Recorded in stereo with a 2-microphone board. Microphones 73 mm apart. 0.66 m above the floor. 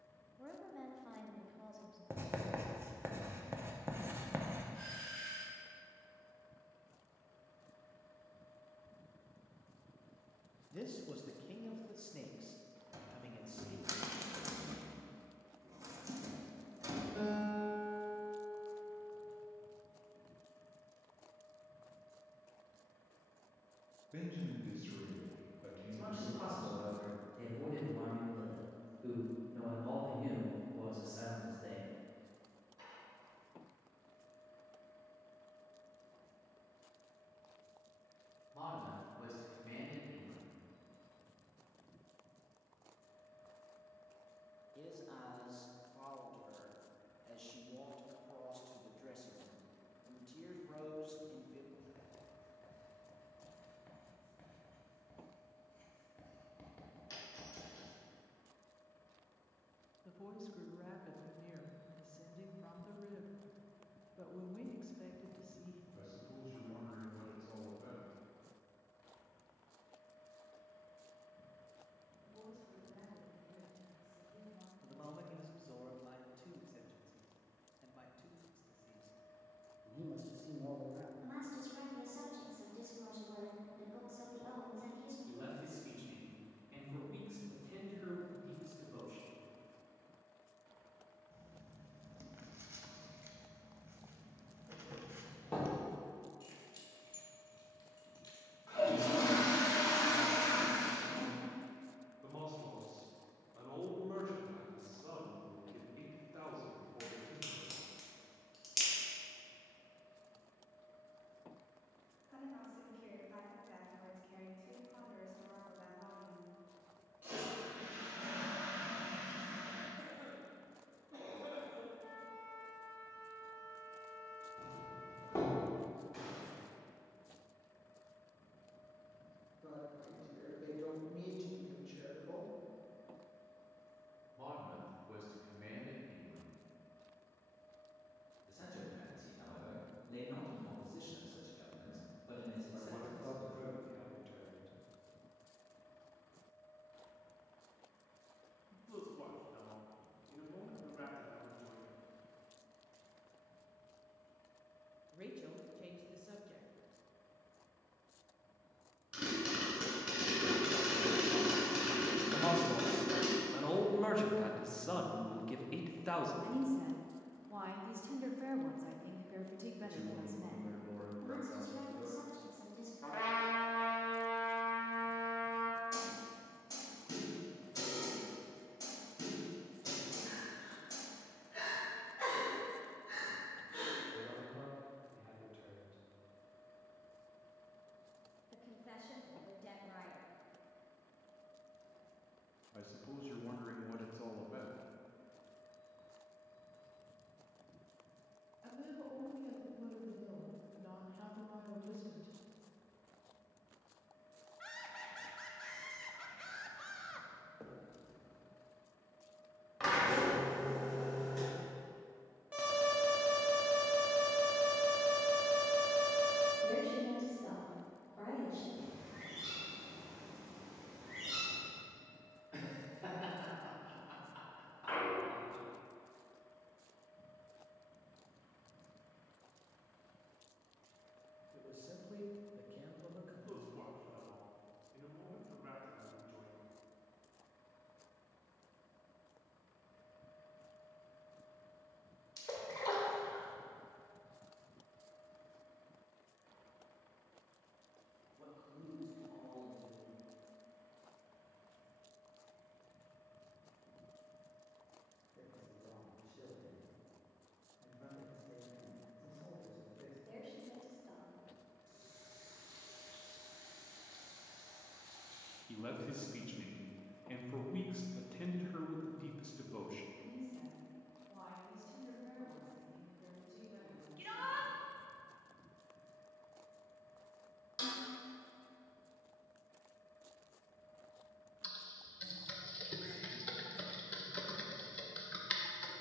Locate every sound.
0.4 s a woman speaking: 5° right (ahead or behind), 0.7 m
2.1 s writing: 35° right (ahead or behind), 0.5 m
4.7 s a doorbell: 15° left (ahead or behind), 1.7 m
10.7 s a man speaking: 10° left (ahead or behind), 0.5 m
12.9 s a cupboard door: 50° right (ahead or behind), 0.5 m
17.1 s a guitar: 25° right (ahead or behind), 0.9 m
24.1 s a man speaking: 30° right (ahead or behind), 0.8 m
25.9 s a man speaking: 25° right (ahead or behind), 2.0 m
32.8 s dishes clattering: 75° right (ahead or behind), 1.8 m
38.5 s a man speaking: 40° left (ahead or behind), 1.8 m
44.8 s a man speaking: 5° left (ahead or behind), 0.7 m
51.7 s writing: 20° left (ahead or behind), 0.9 m
57.1 s a dropped coin: 60° left (ahead or behind), 2 m
60.0 s a woman speaking: 10° left (ahead or behind), 0.6 m
65.9 s a man speaking: 65° left (ahead or behind), 1.9 m
72.2 s a woman speaking: 60° right (ahead or behind), 2 m
74.8 s a man speaking: 15° left (ahead or behind), 0.6 m
79.8 s a man speaking: 40° right (ahead or behind), 0.7 m
81.2 s a woman speaking: 35° right (ahead or behind), 1.5 m
85.3 s a man speaking: 40° right (ahead or behind), 2 m
91.3 s writing: 30° right (ahead or behind), 0.5 m
94.8 s a doorbell: 15° left (ahead or behind), 1.4 m
96.4 s keys jangling: 70° left (ahead or behind), 0.9 m
98.7 s a toilet flushing: 50° left (ahead or behind), 1.1 m
102.2 s a man speaking: 60° right (ahead or behind), 1.3 m
107.0 s a crack: centre (ahead or behind), 1.4 m
112.3 s a woman speaking: 5° left (ahead or behind), 1.6 m
117.2 s a toilet flushing: 30° right (ahead or behind), 1.1 m
120.0 s a cough: 50° right (ahead or behind), 1.9 m
122.0 s a flute: 5° right (ahead or behind), 2 m
124.6 s a doorbell: 40° left (ahead or behind), 1.1 m
126.1 s a gunshot: centre (ahead or behind), 2 m
129.6 s a woman speaking: 5° right (ahead or behind), 2 m
134.4 s a man speaking: 30° right (ahead or behind), 1.7 m
138.5 s a man speaking: 50° left (ahead or behind), 1.3 m
142.7 s a man speaking: 5° right (ahead or behind), 1.3 m
148.7 s a man speaking: 35° left (ahead or behind), 0.8 m
155.1 s a woman speaking: 15° right (ahead or behind), 0.6 m
159.1 s a pop: 20° right (ahead or behind), 1.8 m
162.3 s a man speaking: 5° left (ahead or behind), 0.6 m
166.4 s a woman speaking: 35° right (ahead or behind), 0.5 m
169.8 s a man speaking: 20° right (ahead or behind), 0.5 m
171.2 s a woman speaking: 30° left (ahead or behind), 1.1 m
173.0 s a trumpet: 35° left (ahead or behind), 0.9 m
175.9 s a snare drum: 50° left (ahead or behind), 1.4 m
180.2 s crying: 20° left (ahead or behind), 1.6 m
184.1 s a man speaking: 20° right (ahead or behind), 1.6 m
188.5 s a woman speaking: 15° left (ahead or behind), 0.5 m
192.7 s a man speaking: 25° left (ahead or behind), 0.6 m
198.6 s a woman speaking: 30° right (ahead or behind), 1.0 m
204.6 s laughter: 5° left (ahead or behind), 0.6 m
207.6 s a finger snap: centre (ahead or behind), 0.8 m
209.8 s a drill: 5° left (ahead or behind), 1.9 m
212.5 s an alarm: 20° right (ahead or behind), 1.2 m
216.6 s a woman speaking: 40° left (ahead or behind), 1.3 m
218.8 s a bird: 5° right (ahead or behind), 1.6 m
222.5 s laughter: 35° right (ahead or behind), 1.9 m
224.9 s a clunk: 25° left (ahead or behind), 0.6 m
231.5 s a man speaking: 30° right (ahead or behind), 0.7 m
233.3 s a man speaking: 30° right (ahead or behind), 1.0 m
239.9 s whispering: 20° left (ahead or behind), 0.7 m
242.4 s a splash: 55° left (ahead or behind), 1.0 m
248.4 s a man speaking: 70° right (ahead or behind), 2 m
255.3 s a man speaking: 15° left (ahead or behind), 1.7 m
260.3 s a woman speaking: 10° right (ahead or behind), 1.5 m
261.9 s a running tap: 80° right, 1.1 m
265.7 s a man speaking: 15° left (ahead or behind), 0.6 m
270.2 s a woman speaking: 50° right (ahead or behind), 1.7 m
274.2 s a shout: 30° right (ahead or behind), 0.9 m
277.8 s a snare drum: 80° left, 1.3 m
281.6 s typing on a keyboard: 15° left (ahead or behind), 0.6 m